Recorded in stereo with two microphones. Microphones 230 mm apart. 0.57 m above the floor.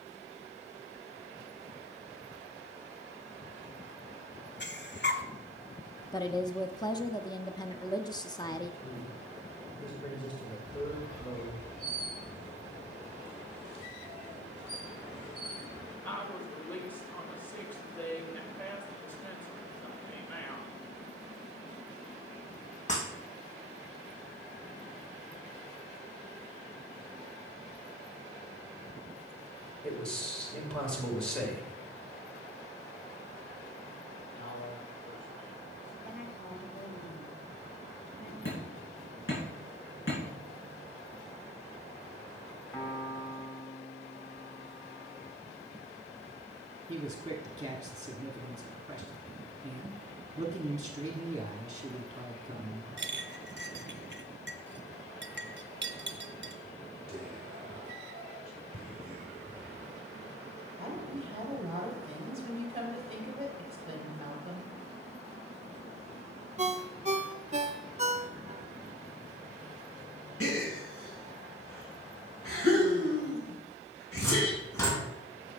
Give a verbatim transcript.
But it is with pleasure that the Independent Religious Society. This brings us to the third mode. I was released on the sixth day and passed the dispensary that came out. It was impossible to say. He was quick to catch the significance of the question, and, looking him straight in the eye, she replied calmly, Haven't we had a lot of things when you come to think of it? Explained Malcolm.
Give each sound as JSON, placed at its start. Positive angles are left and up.
{"t": 4.6, "sound": "breathing", "side_deg": 50, "distance_m": 0.7}
{"t": 6.1, "sound": "a woman speaking", "side_deg": 15, "distance_m": 0.6}
{"t": 8.8, "sound": "a man speaking", "side_deg": 20, "distance_m": 1.6}
{"t": 10.7, "sound": "a squeak", "side_deg": 50, "distance_m": 2.5}
{"t": 16.0, "sound": "a woman speaking", "side_deg": 10, "distance_m": 2.0}
{"t": 22.9, "sound": "breaking glass", "side_deg": 30, "distance_m": 2.0}
{"t": 29.8, "sound": "a man speaking", "side_deg": 5, "distance_m": 2.5}
{"t": 34.3, "sound": "a man speaking", "side_deg": 35, "distance_m": 2.5}
{"t": 36.0, "sound": "a woman speaking", "side_deg": 45, "distance_m": 2.5}
{"t": 38.5, "sound": "hammering", "side_deg": 60, "distance_m": 4.0}
{"t": 42.7, "sound": "a piano", "side_deg": 15, "distance_m": 1.2}
{"t": 46.9, "sound": "a man speaking", "side_deg": -15, "distance_m": 1.1}
{"t": 53.0, "sound": "a clink", "side_deg": -50, "distance_m": 0.8}
{"t": 57.1, "sound": "whispering", "side_deg": -40, "distance_m": 1.7}
{"t": 60.8, "sound": "a woman speaking", "side_deg": -25, "distance_m": 3.0}
{"t": 66.6, "sound": "a ringtone", "side_deg": -30, "distance_m": 0.6}
{"t": 70.4, "sound": "a gasp", "side_deg": 70, "distance_m": 2.5}
{"t": 74.2, "sound": "a cupboard door", "side_deg": 10, "distance_m": 3.0}